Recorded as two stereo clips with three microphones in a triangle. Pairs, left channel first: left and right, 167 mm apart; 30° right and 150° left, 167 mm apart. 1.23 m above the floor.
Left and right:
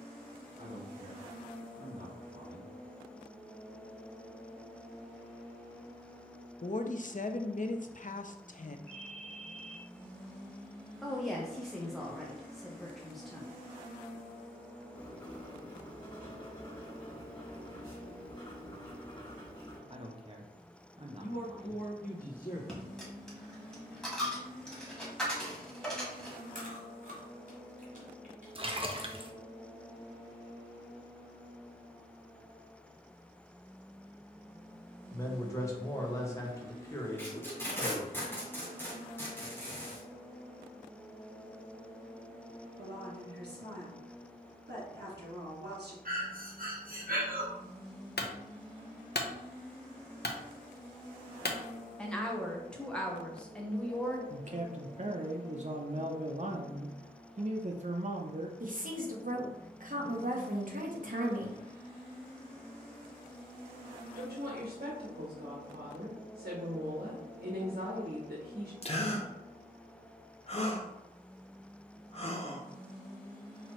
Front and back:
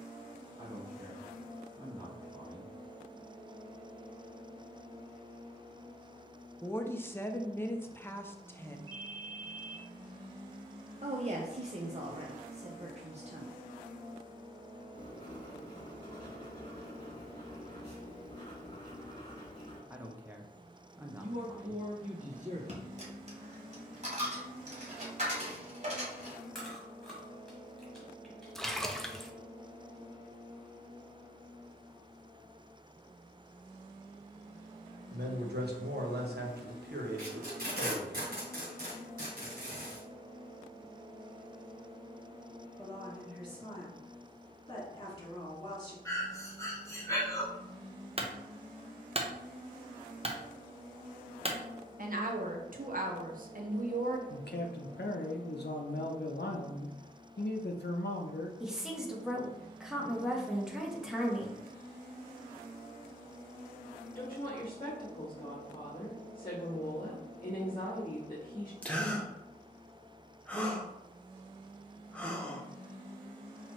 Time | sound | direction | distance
0.6 | a man speaking | 135° right | 2 m
6.6 | a woman speaking | 45° left | 0.5 m
8.9 | a ringtone | 140° right | 2 m
11.0 | a woman speaking | straight behind | 0.6 m
14.9 | writing | 25° left | 1.5 m
19.9 | a man speaking | 135° right | 0.8 m
21.2 | a man speaking | 115° left | 1.1 m
22.7 | a dropped coin | 175° left | 1.5 m
26.6 | chewing | 115° right | 1.9 m
28.6 | a splash | 115° right | 0.6 m
35.1 | a man speaking | 160° left | 1.1 m
37.2 | tape being pulled | 165° left | 1.8 m
42.8 | a woman speaking | 95° right | 2 m
46.0 | breathing | 100° right | 1.1 m
48.2 | a clunk | 100° left | 0.7 m
52.0 | a woman speaking | 170° left | 0.7 m
54.3 | a man speaking | 45° right | 0.5 m
58.6 | a woman speaking | 125° right | 1.0 m
64.2 | a woman speaking | 95° right | 1.2 m
68.8 | a gasp | 50° left | 0.7 m